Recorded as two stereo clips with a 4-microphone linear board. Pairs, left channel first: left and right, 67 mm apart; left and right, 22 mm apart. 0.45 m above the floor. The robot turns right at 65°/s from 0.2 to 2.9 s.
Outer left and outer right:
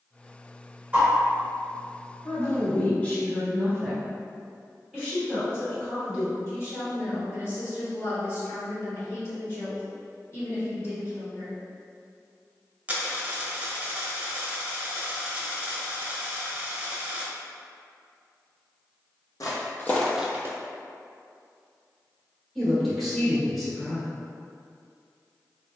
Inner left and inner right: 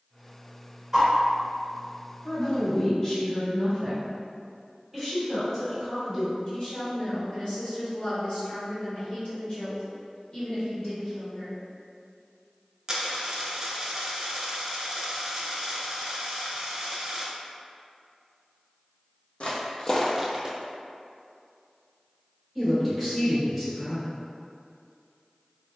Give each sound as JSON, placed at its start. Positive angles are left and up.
{"t": 0.9, "sound": "a whoosh", "side_deg": -25, "distance_m": 1.6}
{"t": 2.2, "sound": "a woman speaking", "azimuth_deg": 105, "distance_m": 1.1}
{"t": 4.9, "sound": "a woman speaking", "side_deg": -10, "distance_m": 1.5}
{"t": 6.5, "sound": "a woman speaking", "side_deg": 40, "distance_m": 1.7}
{"t": 12.9, "sound": "a dropped coin", "side_deg": -20, "distance_m": 0.6}
{"t": 19.4, "sound": "footsteps", "side_deg": 55, "distance_m": 0.9}
{"t": 22.6, "sound": "a woman speaking", "side_deg": 0, "distance_m": 1.2}